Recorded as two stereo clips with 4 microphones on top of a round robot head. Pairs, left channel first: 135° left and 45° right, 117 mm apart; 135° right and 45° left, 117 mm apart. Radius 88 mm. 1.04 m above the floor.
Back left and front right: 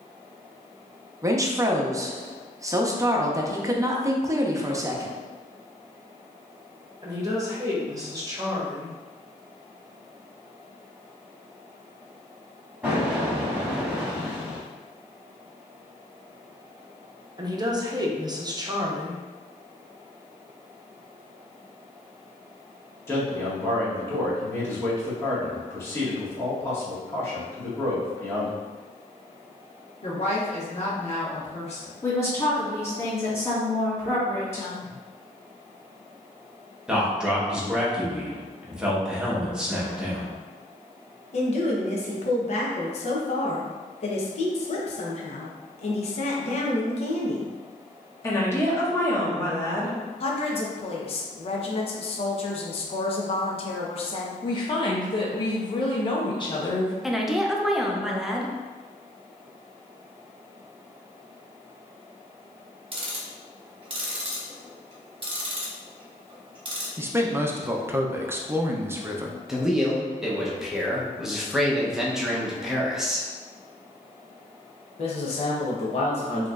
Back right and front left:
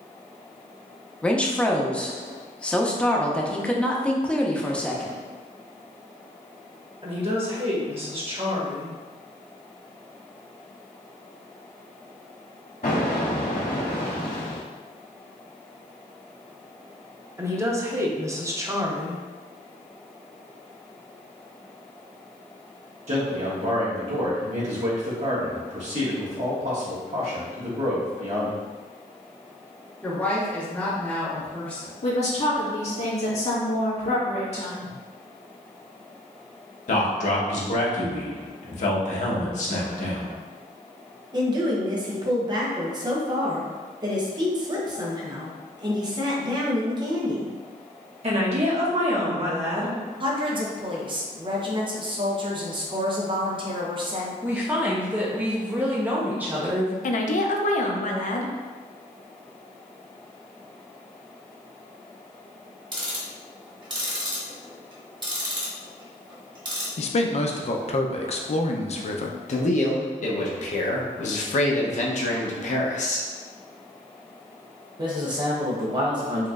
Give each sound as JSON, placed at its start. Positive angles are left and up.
{"t": 1.2, "sound": "a woman speaking", "azimuth_deg": -65, "distance_m": 0.7}
{"t": 7.0, "sound": "a woman speaking", "azimuth_deg": 10, "distance_m": 1.2}
{"t": 12.8, "sound": "an explosion", "azimuth_deg": -125, "distance_m": 1.1}
{"t": 17.4, "sound": "a woman speaking", "azimuth_deg": -10, "distance_m": 0.8}
{"t": 23.1, "sound": "a man speaking", "azimuth_deg": 65, "distance_m": 1.8}
{"t": 30.0, "sound": "a woman speaking", "azimuth_deg": 150, "distance_m": 1.3}
{"t": 32.0, "sound": "a woman speaking", "azimuth_deg": -160, "distance_m": 1.7}
{"t": 36.9, "sound": "a man speaking", "azimuth_deg": -130, "distance_m": 1.2}
{"t": 41.3, "sound": "a woman speaking", "azimuth_deg": 105, "distance_m": 1.0}
{"t": 48.2, "sound": "a woman speaking", "azimuth_deg": 65, "distance_m": 1.4}
{"t": 50.2, "sound": "a woman speaking", "azimuth_deg": 95, "distance_m": 0.9}
{"t": 54.4, "sound": "a woman speaking", "azimuth_deg": 115, "distance_m": 0.7}
{"t": 57.0, "sound": "a woman speaking", "azimuth_deg": -135, "distance_m": 0.6}
{"t": 62.9, "sound": "ticking", "azimuth_deg": -5, "distance_m": 1.2}
{"t": 67.0, "sound": "a man speaking", "azimuth_deg": -115, "distance_m": 0.6}
{"t": 69.5, "sound": "a man speaking", "azimuth_deg": -135, "distance_m": 0.8}
{"t": 75.0, "sound": "a man speaking", "azimuth_deg": 100, "distance_m": 0.9}